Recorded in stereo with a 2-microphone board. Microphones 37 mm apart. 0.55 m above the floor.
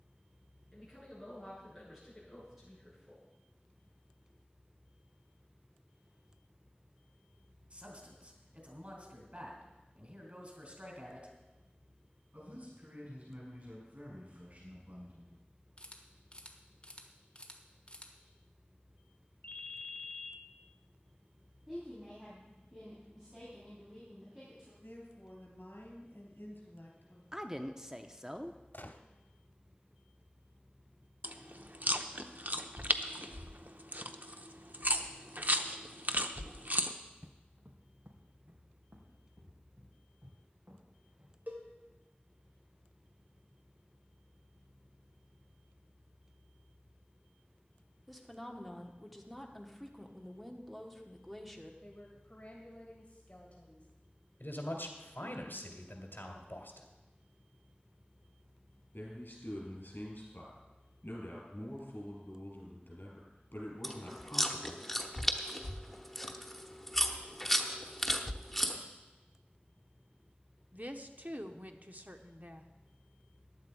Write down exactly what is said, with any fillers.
In becoming a Mohawk, the members took an oath to be hurtful. Substance. It's a monster bat, and here goes for a strike at it. Of this period, his memories are very fresh and abundant. Thinking they had been mistaken in believing the pickets were therefore the mind and intellect of... I didn't say so. This phenomenon, which is not unfrequent when the wind blows from the glacier, they were perambulating skeletons. It is a much finer city than the town of Boston. There he stood in the same spot, no doubt more full of bewilderment than ever, but it was not possible. This too went to certain death.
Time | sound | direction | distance
0.7 | a woman speaking | 5° right (ahead or behind) | 8 m
7.7 | a man speaking | 40° right (ahead or behind) | 3 m
12.3 | a man speaking | 55° right (ahead or behind) | 6.5 m
15.8 | a camera shutter | 30° left (ahead or behind) | 1.3 m
19.4 | a ringtone | 50° left (ahead or behind) | 1.2 m
21.7 | a woman speaking | 15° right (ahead or behind) | 3.5 m
24.8 | a woman speaking | 70° left (ahead or behind) | 3.5 m
27.3 | a woman speaking | 15° right (ahead or behind) | 0.7 m
28.7 | a gunshot | 65° left (ahead or behind) | 0.9 m
31.2 | chewing | 50° right (ahead or behind) | 0.7 m
37.0 | footsteps | 20° right (ahead or behind) | 0.5 m
41.5 | a cowbell | 50° right (ahead or behind) | 1.9 m
48.1 | a woman speaking | centre (ahead or behind) | 1.4 m
51.8 | a woman speaking | 40° left (ahead or behind) | 2 m
54.4 | a man speaking | 65° left (ahead or behind) | 2 m
58.9 | a man speaking | 70° left (ahead or behind) | 4.5 m
63.8 | chewing | 5° left (ahead or behind) | 0.9 m
70.7 | a woman speaking | 50° right (ahead or behind) | 0.9 m